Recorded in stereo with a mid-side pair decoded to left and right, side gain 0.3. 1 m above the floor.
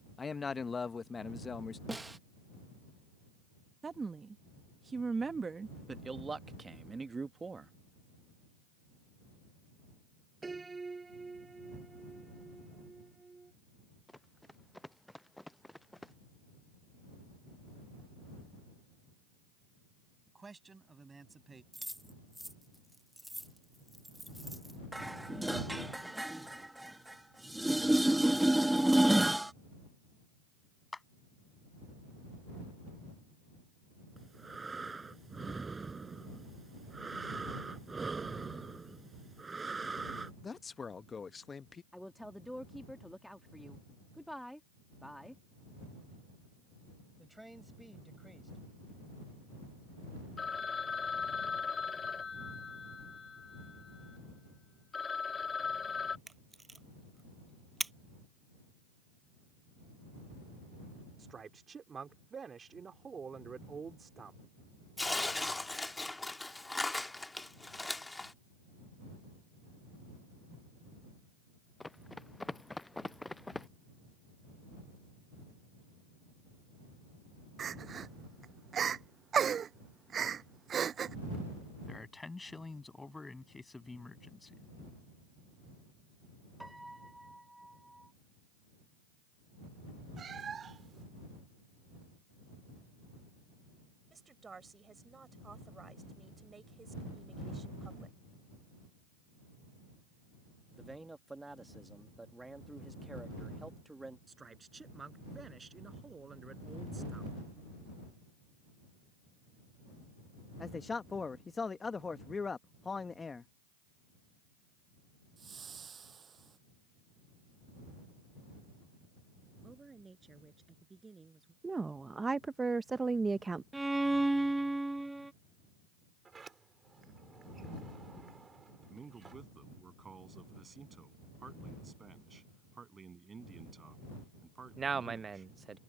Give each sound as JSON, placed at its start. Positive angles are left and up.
{"t": 0.2, "sound": "a man speaking", "azimuth_deg": 50}
{"t": 1.9, "sound": "a snare drum", "azimuth_deg": -25}
{"t": 3.8, "sound": "a woman speaking", "azimuth_deg": -45}
{"t": 5.9, "sound": "a man speaking", "azimuth_deg": -45}
{"t": 10.4, "sound": "a piano", "azimuth_deg": -35}
{"t": 14.1, "sound": "running footsteps", "azimuth_deg": 10}
{"t": 20.3, "sound": "a man speaking", "azimuth_deg": -40}
{"t": 21.7, "sound": "keys jangling", "azimuth_deg": -5}
{"t": 24.9, "sound": "dishes clattering", "azimuth_deg": -10}
{"t": 30.9, "sound": "a clap", "azimuth_deg": 30}
{"t": 34.2, "sound": "breathing", "azimuth_deg": -40}
{"t": 40.4, "sound": "a man speaking", "azimuth_deg": 50}
{"t": 41.9, "sound": "a woman speaking", "azimuth_deg": 5}
{"t": 47.2, "sound": "a man speaking", "azimuth_deg": -10}
{"t": 50.4, "sound": "a phone ringing", "azimuth_deg": 55}
{"t": 56.3, "sound": "a camera shutter", "azimuth_deg": -25}
{"t": 61.2, "sound": "a man speaking", "azimuth_deg": -55}
{"t": 65.0, "sound": "tearing paper", "azimuth_deg": 25}
{"t": 71.8, "sound": "running footsteps", "azimuth_deg": 20}
{"t": 77.6, "sound": "crying", "azimuth_deg": -70}
{"t": 81.9, "sound": "a man speaking", "azimuth_deg": 30}
{"t": 86.6, "sound": "a piano", "azimuth_deg": -10}
{"t": 90.2, "sound": "a cat meowing", "azimuth_deg": -70}
{"t": 94.1, "sound": "a woman speaking", "azimuth_deg": -45}
{"t": 100.8, "sound": "a man speaking", "azimuth_deg": -25}
{"t": 104.3, "sound": "a man speaking", "azimuth_deg": -45}
{"t": 110.6, "sound": "a man speaking", "azimuth_deg": 45}
{"t": 115.4, "sound": "a whoosh", "azimuth_deg": -60}
{"t": 119.6, "sound": "a woman speaking", "azimuth_deg": -40}
{"t": 121.6, "sound": "a woman speaking", "azimuth_deg": -40}
{"t": 123.7, "sound": "a violin", "azimuth_deg": -15}
{"t": 126.2, "sound": "a sliding door", "azimuth_deg": -50}
{"t": 128.9, "sound": "a man speaking", "azimuth_deg": -50}
{"t": 134.8, "sound": "a man speaking", "azimuth_deg": -55}